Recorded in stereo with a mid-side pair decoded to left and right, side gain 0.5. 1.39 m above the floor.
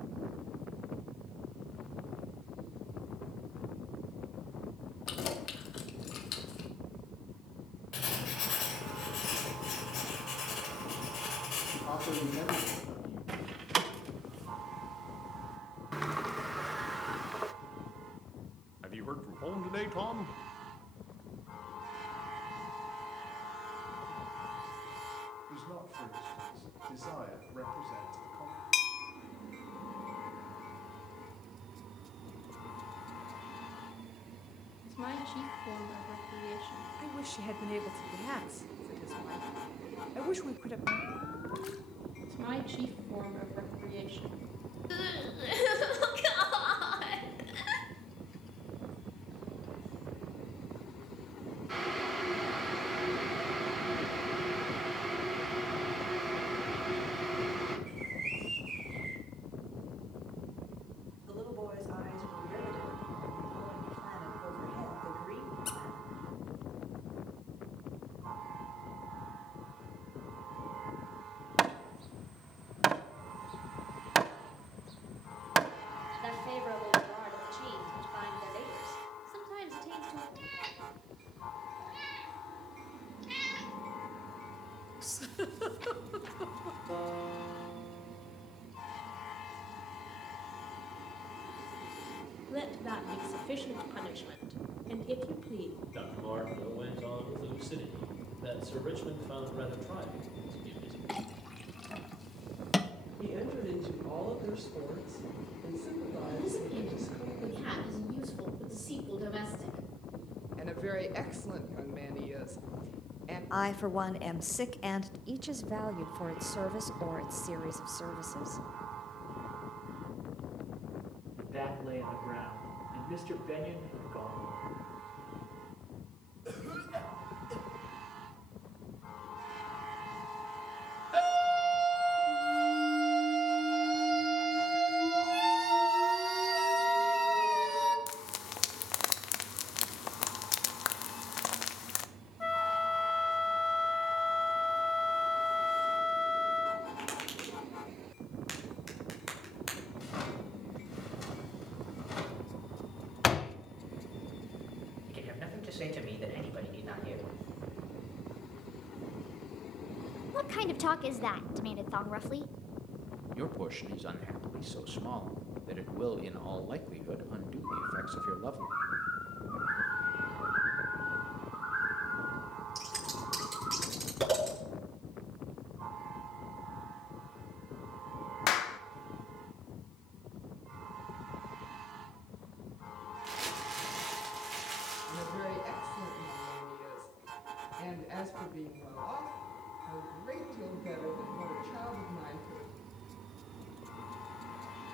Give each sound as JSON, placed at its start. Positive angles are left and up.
{"t": 5.1, "sound": "keys jangling", "azimuth_deg": 60, "distance_m": 1.8}
{"t": 7.9, "sound": "writing", "azimuth_deg": 65, "distance_m": 3.5}
{"t": 11.7, "sound": "a man speaking", "azimuth_deg": 50, "distance_m": 2.0}
{"t": 13.3, "sound": "a door slam", "azimuth_deg": -45, "distance_m": 1.7}
{"t": 15.9, "sound": "a sliding door", "azimuth_deg": -10, "distance_m": 0.7}
{"t": 18.8, "sound": "a man speaking", "azimuth_deg": 10, "distance_m": 1.3}
{"t": 25.5, "sound": "a man speaking", "azimuth_deg": -20, "distance_m": 3.5}
{"t": 28.7, "sound": "a bell", "azimuth_deg": 45, "distance_m": 0.7}
{"t": 34.9, "sound": "a woman speaking", "azimuth_deg": 50, "distance_m": 1.9}
{"t": 37.0, "sound": "a woman speaking", "azimuth_deg": 0, "distance_m": 1.4}
{"t": 40.9, "sound": "a bell", "azimuth_deg": 55, "distance_m": 1.5}
{"t": 42.2, "sound": "a woman speaking", "azimuth_deg": -55, "distance_m": 3.5}
{"t": 44.9, "sound": "crying", "azimuth_deg": 60, "distance_m": 2.0}
{"t": 51.7, "sound": "boiling", "azimuth_deg": -15, "distance_m": 5.5}
{"t": 57.9, "sound": "a bird", "azimuth_deg": -25, "distance_m": 6.5}
{"t": 61.3, "sound": "a woman speaking", "azimuth_deg": -40, "distance_m": 7.5}
{"t": 65.7, "sound": "a squeak", "azimuth_deg": 55, "distance_m": 1.2}
{"t": 71.6, "sound": "hammering", "azimuth_deg": -35, "distance_m": 0.8}
{"t": 76.2, "sound": "a woman speaking", "azimuth_deg": -45, "distance_m": 3.5}
{"t": 80.3, "sound": "a cat meowing", "azimuth_deg": -10, "distance_m": 2.0}
{"t": 85.0, "sound": "a giggle", "azimuth_deg": 0, "distance_m": 1.0}
{"t": 86.9, "sound": "a guitar", "azimuth_deg": -10, "distance_m": 6.5}
{"t": 92.5, "sound": "a woman speaking", "azimuth_deg": -10, "distance_m": 2.5}
{"t": 95.9, "sound": "a man speaking", "azimuth_deg": -10, "distance_m": 6.0}
{"t": 101.1, "sound": "a clink", "azimuth_deg": 10, "distance_m": 1.0}
{"t": 103.2, "sound": "a woman speaking", "azimuth_deg": -30, "distance_m": 5.0}
{"t": 106.3, "sound": "a woman speaking", "azimuth_deg": 10, "distance_m": 6.0}
{"t": 110.6, "sound": "a woman speaking", "azimuth_deg": -10, "distance_m": 1.9}
{"t": 113.5, "sound": "a woman speaking", "azimuth_deg": 25, "distance_m": 1.0}
{"t": 115.3, "sound": "a woman speaking", "azimuth_deg": -20, "distance_m": 0.8}
{"t": 121.4, "sound": "a man speaking", "azimuth_deg": 5, "distance_m": 9.0}
{"t": 126.5, "sound": "a cough", "azimuth_deg": -5, "distance_m": 8.5}
{"t": 131.1, "sound": "a scream", "azimuth_deg": -20, "distance_m": 4.5}
{"t": 138.1, "sound": "frying", "azimuth_deg": 65, "distance_m": 0.8}
{"t": 142.4, "sound": "a flute", "azimuth_deg": 25, "distance_m": 0.7}
{"t": 147.0, "sound": "tapping", "azimuth_deg": 0, "distance_m": 4.5}
{"t": 150.0, "sound": "a drawer", "azimuth_deg": 40, "distance_m": 3.5}
{"t": 153.2, "sound": "a door slam", "azimuth_deg": 40, "distance_m": 0.8}
{"t": 155.1, "sound": "a man speaking", "azimuth_deg": -25, "distance_m": 8.0}
{"t": 160.3, "sound": "a woman speaking", "azimuth_deg": 55, "distance_m": 0.7}
{"t": 163.3, "sound": "a man speaking", "azimuth_deg": -35, "distance_m": 1.5}
{"t": 167.6, "sound": "a bird", "azimuth_deg": 20, "distance_m": 6.0}
{"t": 172.8, "sound": "scissors", "azimuth_deg": -10, "distance_m": 8.5}
{"t": 178.5, "sound": "a clap", "azimuth_deg": 65, "distance_m": 1.1}
{"t": 183.2, "sound": "crumpling", "azimuth_deg": -30, "distance_m": 5.0}
{"t": 185.1, "sound": "a woman speaking", "azimuth_deg": 5, "distance_m": 8.5}
{"t": 191.7, "sound": "a child speaking", "azimuth_deg": -35, "distance_m": 2.5}